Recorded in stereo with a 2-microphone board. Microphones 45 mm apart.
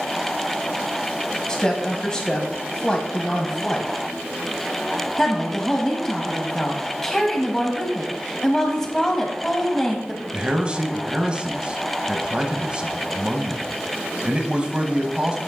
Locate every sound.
1.5 s a woman speaking: 15° left (ahead or behind), 1.1 m
5.2 s a woman speaking: 10° left (ahead or behind), 1.0 m
10.3 s a man speaking: 20° right (ahead or behind), 1.0 m